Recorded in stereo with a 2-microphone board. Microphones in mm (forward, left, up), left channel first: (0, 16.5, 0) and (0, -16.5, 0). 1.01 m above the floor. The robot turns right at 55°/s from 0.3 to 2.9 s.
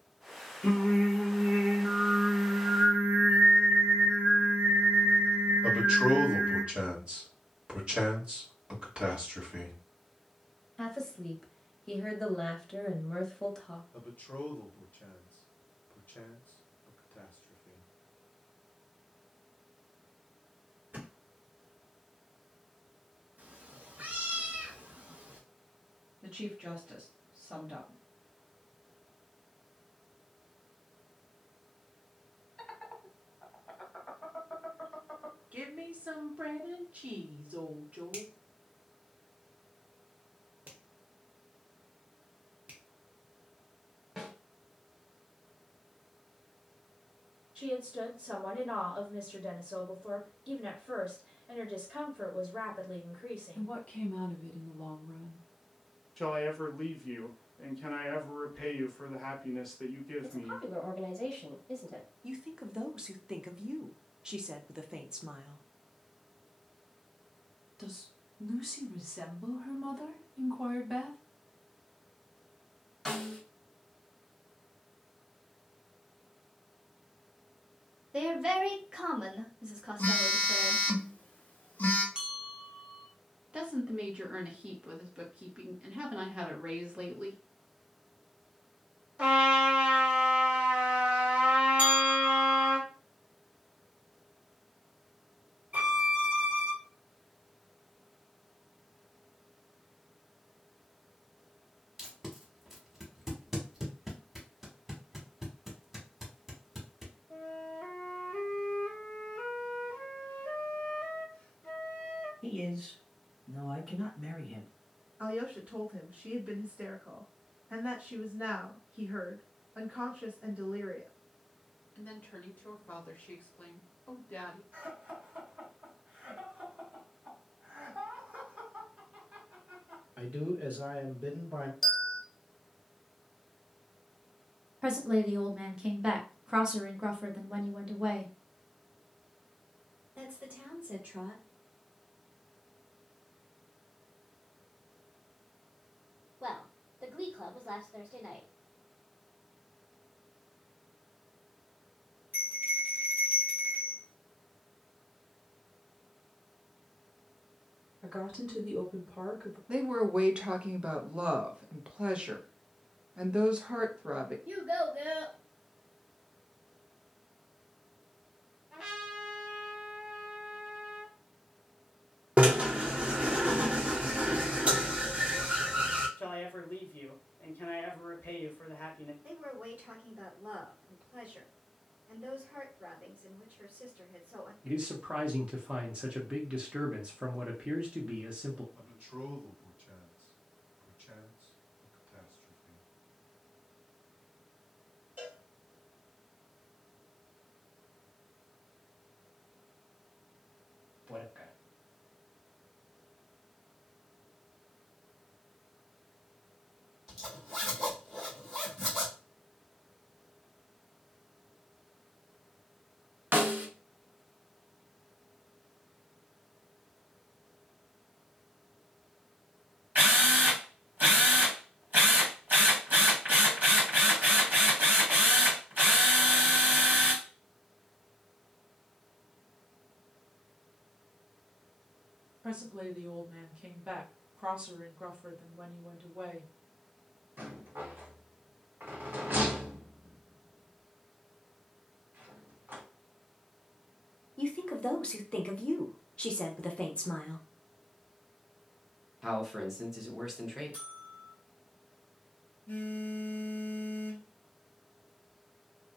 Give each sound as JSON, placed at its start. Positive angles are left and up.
{"t": 0.6, "sound": "singing", "azimuth_deg": 150, "distance_m": 0.8}
{"t": 5.6, "sound": "a man speaking", "side_deg": -35, "distance_m": 1.5}
{"t": 10.8, "sound": "a woman speaking", "side_deg": 15, "distance_m": 0.7}
{"t": 13.9, "sound": "a man speaking", "side_deg": 50, "distance_m": 0.8}
{"t": 20.9, "sound": "a thud", "side_deg": -55, "distance_m": 1.2}
{"t": 23.4, "sound": "a cat meowing", "side_deg": -55, "distance_m": 0.6}
{"t": 26.2, "sound": "a woman speaking", "side_deg": -25, "distance_m": 1.0}
{"t": 32.6, "sound": "laughter", "side_deg": 20, "distance_m": 0.8}
{"t": 35.5, "sound": "a woman speaking", "side_deg": -50, "distance_m": 0.8}
{"t": 38.1, "sound": "a finger snap", "side_deg": -55, "distance_m": 0.9}
{"t": 44.2, "sound": "a snare drum", "side_deg": -10, "distance_m": 1.4}
{"t": 47.5, "sound": "a woman speaking", "side_deg": -35, "distance_m": 1.4}
{"t": 53.5, "sound": "a woman speaking", "side_deg": 40, "distance_m": 0.9}
{"t": 56.2, "sound": "a man speaking", "side_deg": 0, "distance_m": 0.7}
{"t": 60.2, "sound": "a woman speaking", "side_deg": -5, "distance_m": 0.8}
{"t": 62.2, "sound": "a woman speaking", "side_deg": -25, "distance_m": 0.5}
{"t": 67.8, "sound": "a woman speaking", "side_deg": -10, "distance_m": 0.9}
{"t": 73.0, "sound": "a snare drum", "side_deg": 10, "distance_m": 1.1}
{"t": 78.1, "sound": "a woman speaking", "side_deg": -30, "distance_m": 0.7}
{"t": 80.0, "sound": "a phone buzzing", "side_deg": 65, "distance_m": 0.7}
{"t": 82.2, "sound": "a bell", "side_deg": -25, "distance_m": 0.9}
{"t": 83.5, "sound": "a woman speaking", "side_deg": -35, "distance_m": 0.9}
{"t": 89.2, "sound": "a trumpet", "side_deg": -40, "distance_m": 1.0}
{"t": 91.8, "sound": "a bell", "side_deg": -40, "distance_m": 1.6}
{"t": 95.7, "sound": "a violin", "side_deg": -50, "distance_m": 0.8}
{"t": 102.0, "sound": "tape being pulled", "side_deg": -5, "distance_m": 0.9}
{"t": 107.3, "sound": "a flute", "side_deg": 45, "distance_m": 0.7}
{"t": 112.4, "sound": "a man speaking", "side_deg": 0, "distance_m": 1.5}
{"t": 115.2, "sound": "a woman speaking", "side_deg": -55, "distance_m": 1.7}
{"t": 122.0, "sound": "a woman speaking", "side_deg": 50, "distance_m": 0.8}
{"t": 124.7, "sound": "laughter", "side_deg": -50, "distance_m": 1.4}
{"t": 130.2, "sound": "a man speaking", "side_deg": -60, "distance_m": 1.5}
{"t": 131.8, "sound": "a bell", "side_deg": 10, "distance_m": 0.5}
{"t": 134.8, "sound": "a woman speaking", "side_deg": -30, "distance_m": 0.6}
{"t": 140.2, "sound": "a woman speaking", "side_deg": -50, "distance_m": 1.4}
{"t": 146.4, "sound": "a woman speaking", "side_deg": -55, "distance_m": 1.3}
{"t": 152.3, "sound": "a bell", "side_deg": -55, "distance_m": 1.4}
{"t": 158.0, "sound": "a woman speaking", "side_deg": -25, "distance_m": 1.4}
{"t": 159.7, "sound": "a woman speaking", "side_deg": -35, "distance_m": 0.6}
{"t": 164.5, "sound": "a child speaking", "side_deg": -50, "distance_m": 0.7}
{"t": 168.7, "sound": "a trumpet", "side_deg": -15, "distance_m": 1.0}
{"t": 172.4, "sound": "a drill", "side_deg": -40, "distance_m": 0.7}
{"t": 176.2, "sound": "a man speaking", "side_deg": 80, "distance_m": 0.8}
{"t": 179.2, "sound": "a woman speaking", "side_deg": -55, "distance_m": 1.4}
{"t": 184.6, "sound": "a man speaking", "side_deg": -40, "distance_m": 0.5}
{"t": 188.7, "sound": "a man speaking", "side_deg": -50, "distance_m": 1.5}
{"t": 195.2, "sound": "a cowbell", "side_deg": -60, "distance_m": 1.3}
{"t": 201.1, "sound": "a man speaking", "side_deg": -45, "distance_m": 1.1}
{"t": 207.1, "sound": "a zipper", "side_deg": -10, "distance_m": 1.5}
{"t": 213.3, "sound": "a snare drum", "side_deg": -70, "distance_m": 0.5}
{"t": 219.9, "sound": "a drill", "side_deg": -60, "distance_m": 1.6}
{"t": 232.4, "sound": "a woman speaking", "side_deg": -35, "distance_m": 0.7}
{"t": 237.4, "sound": "a rattle", "side_deg": -80, "distance_m": 0.9}
{"t": 244.4, "sound": "a woman speaking", "side_deg": 35, "distance_m": 0.7}
{"t": 249.2, "sound": "a man speaking", "side_deg": -10, "distance_m": 0.9}
{"t": 250.7, "sound": "a buzzer", "side_deg": -60, "distance_m": 1.2}
{"t": 252.7, "sound": "a phone buzzing", "side_deg": 65, "distance_m": 0.5}